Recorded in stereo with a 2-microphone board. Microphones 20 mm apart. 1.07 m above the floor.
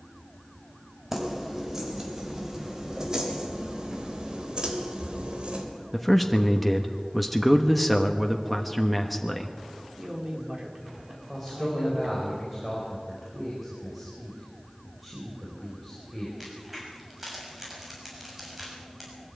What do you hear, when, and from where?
1.1 s keys jangling: 15° right (ahead or behind), 4 m; by 5.7 s 60° right (ahead or behind), 2.5 m
5.9 s a man speaking: 5° right (ahead or behind), 1.1 m
10.0 s a man speaking: 35° right (ahead or behind), 3.5 m
11.3 s a man speaking: centre (ahead or behind), 4.5 m
16.4 s a crack: 5° right (ahead or behind), 6 m